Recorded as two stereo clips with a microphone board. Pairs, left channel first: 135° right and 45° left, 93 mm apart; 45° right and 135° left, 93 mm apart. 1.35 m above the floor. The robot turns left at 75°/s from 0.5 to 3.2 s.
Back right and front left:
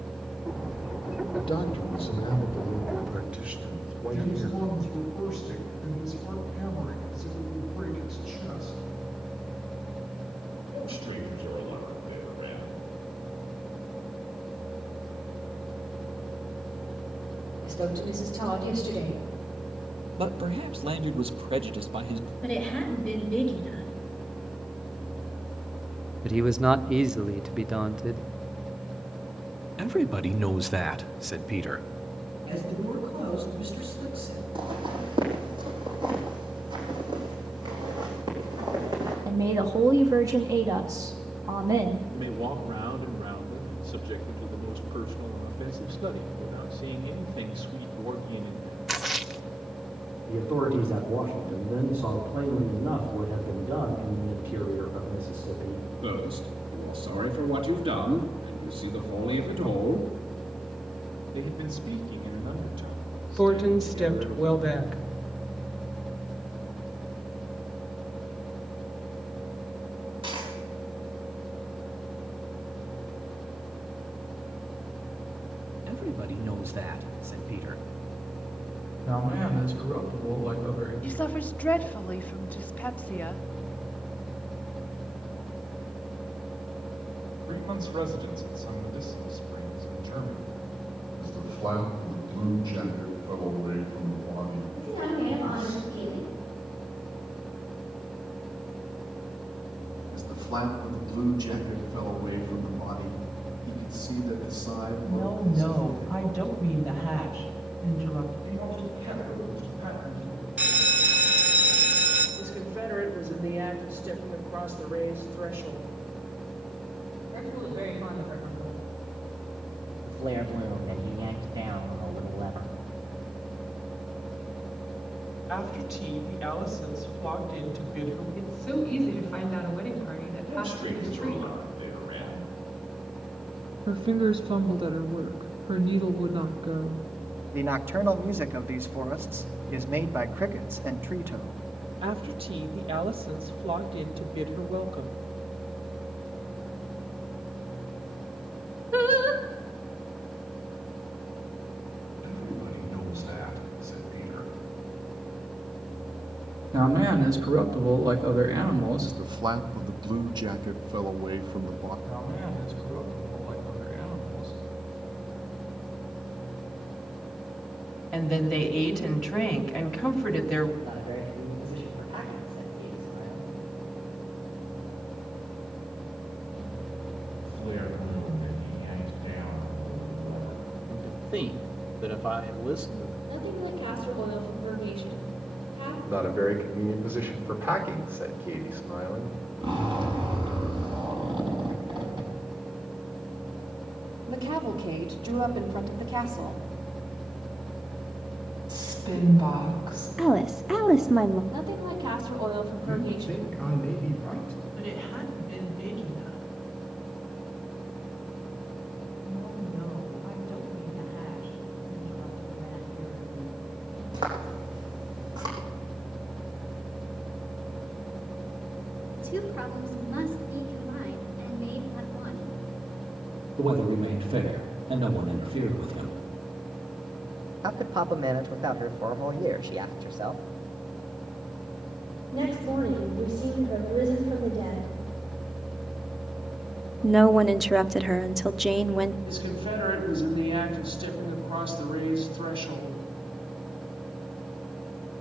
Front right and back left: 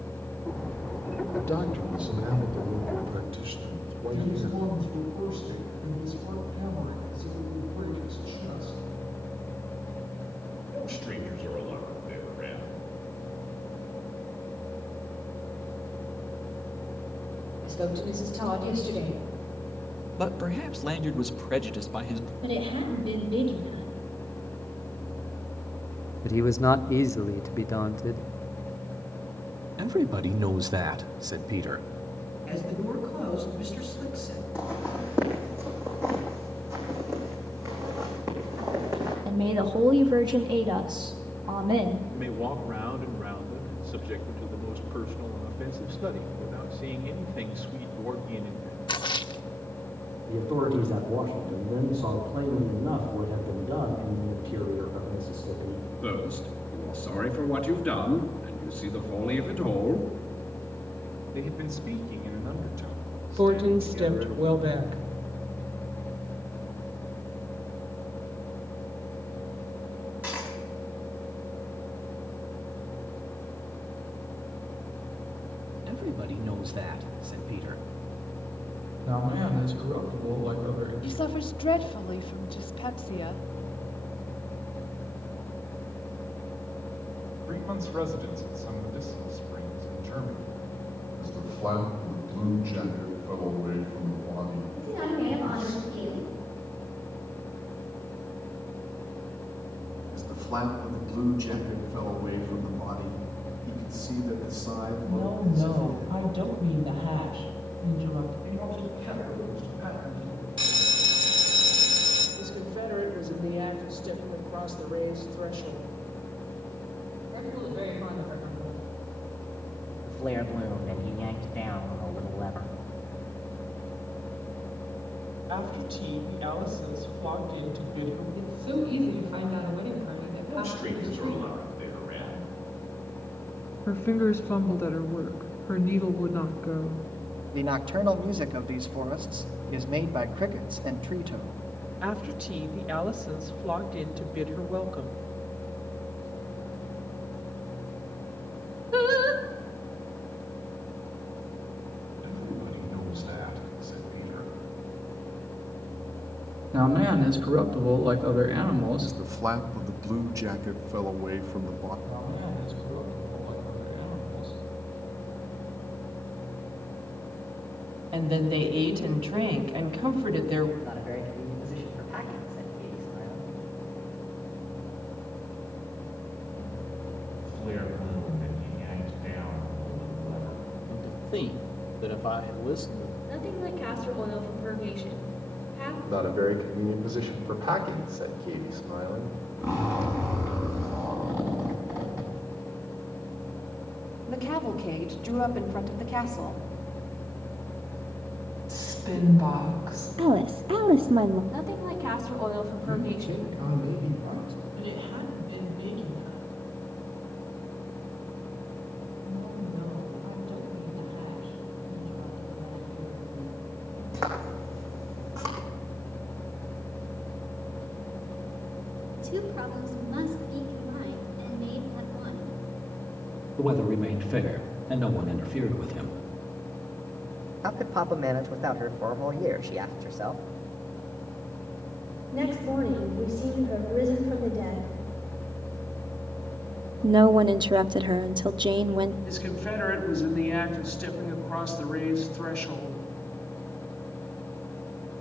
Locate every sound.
1.3 s a man speaking: 95° right, 1.7 m; by 4.7 s 125° left, 1.7 m
4.1 s a woman speaking: 135° left, 4 m
10.7 s a man speaking: 45° left, 7 m
17.6 s a woman speaking: 90° left, 4.5 m
20.2 s a man speaking: 45° left, 1.0 m
22.4 s a woman speaking: 145° left, 6.5 m
26.2 s a man speaking: 35° right, 0.5 m
29.8 s a man speaking: 135° left, 0.5 m
32.5 s a man speaking: 50° left, 9.5 m
34.5 s footsteps: 60° left, 3.5 m; by 39.1 s 85° left, 5 m
39.2 s a woman speaking: 95° left, 0.9 m
42.1 s a man speaking: 65° left, 2 m
48.9 s a splash: 45° right, 0.6 m
50.3 s a man speaking: 110° left, 2.5 m
56.0 s a man speaking: 35° left, 3.5 m
61.3 s a man speaking: 75° left, 2.5 m
63.4 s a woman speaking: 135° left, 1.5 m
70.2 s a dropped coin: 65° left, 4.5 m
75.9 s a man speaking: 110° left, 0.9 m
79.0 s a man speaking: 115° left, 4.5 m
81.0 s a woman speaking: 60° right, 0.8 m
87.5 s a man speaking: 75° left, 4 m
91.2 s a man speaking: 75° left, 5 m
94.8 s a woman speaking: 75° left, 8 m
100.1 s a man speaking: 85° left, 8.5 m
105.1 s a woman speaking: 130° left, 5 m
108.4 s a man speaking: 70° left, 7.5 m
110.6 s a bell: 120° left, 2 m
112.4 s a woman speaking: 115° left, 4.5 m
117.3 s a man speaking: 95° left, 6 m
120.0 s a man speaking: 30° left, 1.4 m
125.5 s a woman speaking: 130° left, 4 m
128.3 s a woman speaking: 140° left, 4.5 m
130.5 s a man speaking: 75° left, 9.5 m
133.9 s a woman speaking: 25° left, 2 m
137.5 s a man speaking: 110° left, 1.0 m
142.0 s a woman speaking: 55° left, 1.2 m
148.9 s singing: 105° left, 1.7 m
152.2 s a man speaking: 105° left, 6.5 m
156.7 s a man speaking: 95° left, 1.7 m
159.0 s a man speaking: 80° left, 0.9 m
162.1 s a man speaking: 135° left, 6.5 m
168.1 s a woman speaking: 140° left, 2.5 m
170.8 s a man speaking: 60° left, 3.5 m
177.4 s a man speaking: 55° left, 7.5 m
180.9 s a man speaking: 35° right, 0.8 m
183.3 s a woman speaking: 45° left, 5 m
186.1 s a man speaking: 115° left, 3.5 m
189.6 s a zipper: 75° left, 5.5 m
194.3 s a woman speaking: 35° left, 1.6 m
198.7 s a woman speaking: 85° left, 8.5 m
200.2 s a woman speaking: 130° left, 0.6 m
201.5 s a woman speaking: 80° left, 3 m
202.8 s a man speaking: 150° left, 3.5 m
204.8 s a woman speaking: 130° left, 4.5 m
209.2 s a woman speaking: 115° left, 5.5 m
214.1 s footsteps: 80° left, 5 m
219.1 s a woman speaking: 115° left, 3.5 m
223.6 s a man speaking: 55° left, 2.5 m
227.6 s a man speaking: 85° left, 1.1 m
232.3 s a woman speaking: 75° left, 3.5 m
237.0 s a woman speaking: 135° left, 0.5 m
239.2 s a woman speaking: 45° left, 3.5 m